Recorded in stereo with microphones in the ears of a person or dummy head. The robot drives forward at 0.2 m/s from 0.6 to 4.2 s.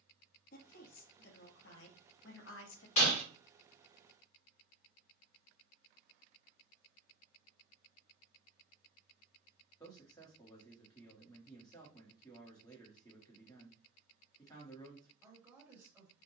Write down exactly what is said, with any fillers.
Then face the girl cried, when her eyes could fly. So successful was his appeal that when he himself went a few hours later to see what could be done, he found the roads... Our goddess of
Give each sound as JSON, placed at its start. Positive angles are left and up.
{"t": 0.5, "sound": "a woman speaking", "side_deg": 55, "distance_m": 0.9}
{"t": 3.0, "sound": "breaking glass", "side_deg": 35, "distance_m": 1.7}
{"t": 9.8, "sound": "a man speaking", "side_deg": 15, "distance_m": 0.9}
{"t": 15.2, "sound": "a woman speaking", "side_deg": -20, "distance_m": 1.4}